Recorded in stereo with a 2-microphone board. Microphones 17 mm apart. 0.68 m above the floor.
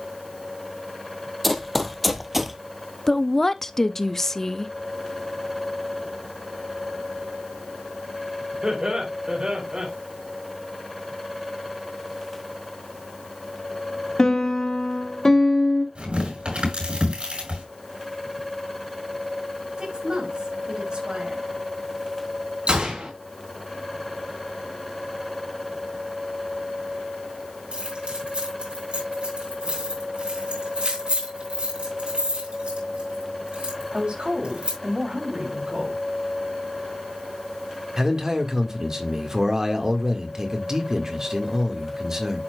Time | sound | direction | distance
1.4 | running footsteps | 5° left (ahead or behind) | 1.1 m
3.1 | a woman speaking | 15° left (ahead or behind) | 0.6 m
8.6 | laughter | 50° right (ahead or behind) | 3 m
14.2 | a piano | 25° left (ahead or behind) | 2.0 m
15.9 | tearing paper | 75° right (ahead or behind) | 7.5 m
19.8 | a woman speaking | 65° right (ahead or behind) | 4.5 m
22.7 | a gunshot | 65° right (ahead or behind) | 5 m
27.7 | keys jangling | 70° right (ahead or behind) | 4 m
33.9 | a woman speaking | 80° right | 4 m
38.0 | a man speaking | 30° right (ahead or behind) | 1.9 m